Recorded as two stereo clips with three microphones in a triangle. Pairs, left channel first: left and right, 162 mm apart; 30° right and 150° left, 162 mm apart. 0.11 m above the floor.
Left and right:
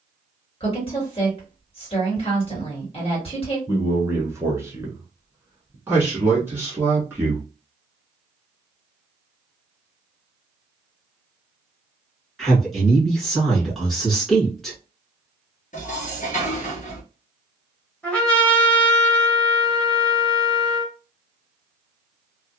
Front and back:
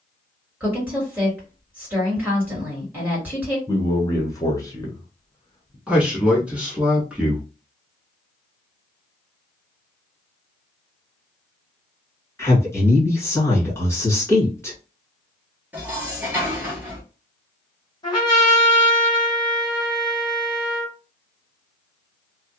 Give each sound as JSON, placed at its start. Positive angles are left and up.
{"t": 0.6, "sound": "a woman speaking", "azimuth_deg": 80, "distance_m": 1.9}
{"t": 3.7, "sound": "a man speaking", "azimuth_deg": -50, "distance_m": 1.1}
{"t": 5.9, "sound": "a man speaking", "azimuth_deg": -140, "distance_m": 1.1}
{"t": 12.4, "sound": "a man speaking", "azimuth_deg": 5, "distance_m": 1.6}
{"t": 15.7, "sound": "dishes clattering", "azimuth_deg": 75, "distance_m": 1.2}
{"t": 18.0, "sound": "a trumpet", "azimuth_deg": 15, "distance_m": 1.5}